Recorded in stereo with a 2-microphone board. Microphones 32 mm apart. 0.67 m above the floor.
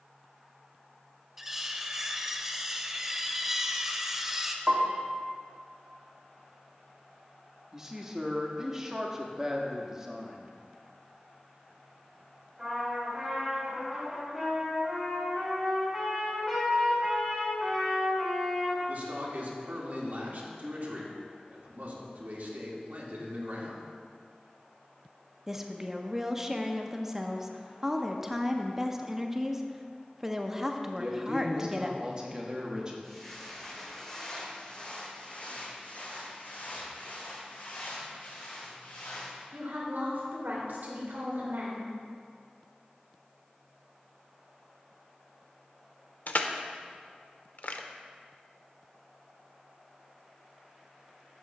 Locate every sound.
1.4 s cutlery clinking: 10° right (ahead or behind), 0.6 m
4.7 s a piano: 35° right (ahead or behind), 0.9 m
7.7 s a man speaking: 15° right (ahead or behind), 1.0 m
12.6 s a trumpet: 5° right (ahead or behind), 3.5 m
18.9 s a man speaking: 60° right (ahead or behind), 1.8 m
25.5 s a woman speaking: 10° right (ahead or behind), 0.6 m
31.0 s a man speaking: 25° right (ahead or behind), 1.1 m
33.0 s footsteps: 5° left (ahead or behind), 2.5 m; by 39.4 s 75° left (ahead or behind), 3 m
39.5 s a woman speaking: 70° right (ahead or behind), 2.5 m
46.3 s crushing: 60° left (ahead or behind), 0.6 m